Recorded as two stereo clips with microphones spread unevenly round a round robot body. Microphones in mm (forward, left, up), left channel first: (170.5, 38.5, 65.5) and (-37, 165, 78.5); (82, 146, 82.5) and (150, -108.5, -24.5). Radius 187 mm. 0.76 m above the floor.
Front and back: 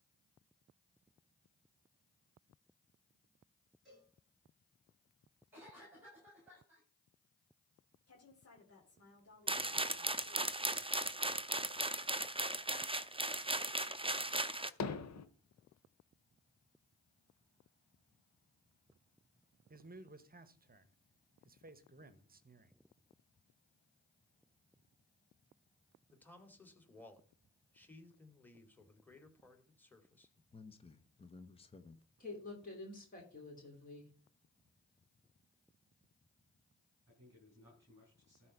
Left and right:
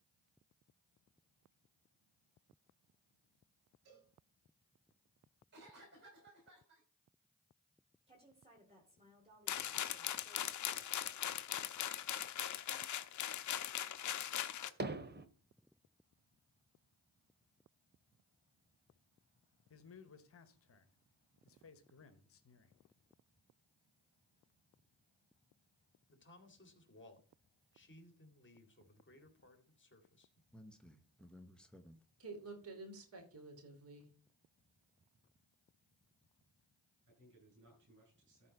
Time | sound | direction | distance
3.9 | a cowbell | 120° right | 8.5 m
5.5 | a cough | 125° right | 5 m
8.1 | a woman speaking | 15° right | 3 m
9.5 | a rattle | 75° left | 0.8 m
14.8 | hammering | 15° right | 1.2 m
19.7 | a man speaking | 145° left | 1.1 m
26.1 | a man speaking | 50° left | 2.5 m
30.5 | a man speaking | 40° right | 0.9 m
32.2 | a woman speaking | 90° right | 3 m
37.1 | a man speaking | 130° right | 7.5 m